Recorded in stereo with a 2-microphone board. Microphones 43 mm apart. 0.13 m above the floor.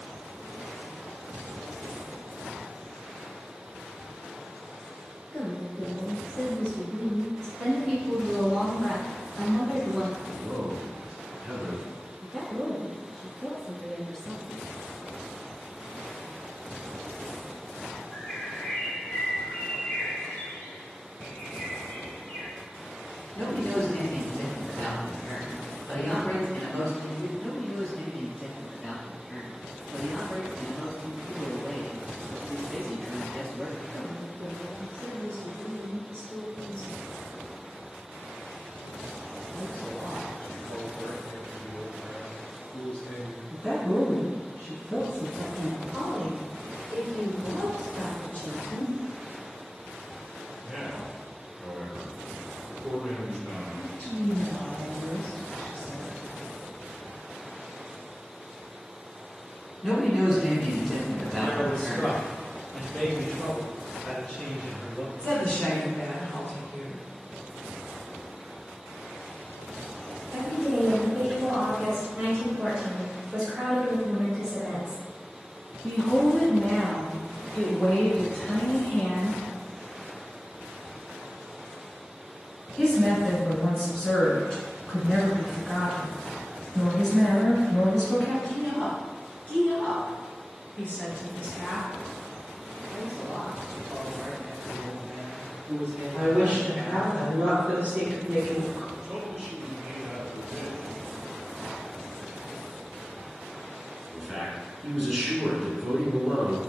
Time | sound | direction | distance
5.3 | a woman speaking | 15° left (ahead or behind) | 1.8 m
7.6 | a woman speaking | 5° right (ahead or behind) | 1.0 m
10.2 | a man speaking | 10° right (ahead or behind) | 1.1 m
12.2 | a woman speaking | 15° left (ahead or behind) | 1.0 m
18.1 | a bird | 35° left (ahead or behind) | 0.9 m
23.4 | a man speaking | 30° left (ahead or behind) | 1.3 m
27.4 | a man speaking | centre (ahead or behind) | 1.4 m
33.9 | a woman speaking | 20° left (ahead or behind) | 1.7 m
39.5 | a man speaking | 25° left (ahead or behind) | 1.1 m
43.5 | a woman speaking | 20° left (ahead or behind) | 1.1 m
45.4 | a woman speaking | 30° left (ahead or behind) | 1.9 m
50.6 | a man speaking | 15° right (ahead or behind) | 1.7 m
53.8 | a woman speaking | 30° left (ahead or behind) | 1.1 m
59.8 | a man speaking | centre (ahead or behind) | 1.5 m
61.4 | a man speaking | 20° left (ahead or behind) | 1.0 m
65.2 | a woman speaking | 35° left (ahead or behind) | 1.3 m
70.3 | a woman speaking | 15° right (ahead or behind) | 1.7 m
75.8 | a woman speaking | 15° left (ahead or behind) | 1.2 m
82.8 | a woman speaking | 10° left (ahead or behind) | 1.4 m
88.4 | a woman speaking | 40° left (ahead or behind) | 1.7 m
92.9 | a man speaking | 10° right (ahead or behind) | 1.2 m
96.1 | a woman speaking | 30° right (ahead or behind) | 1.9 m
99.0 | a man speaking | 20° right (ahead or behind) | 1.3 m
104.1 | a man speaking | 5° right (ahead or behind) | 1.1 m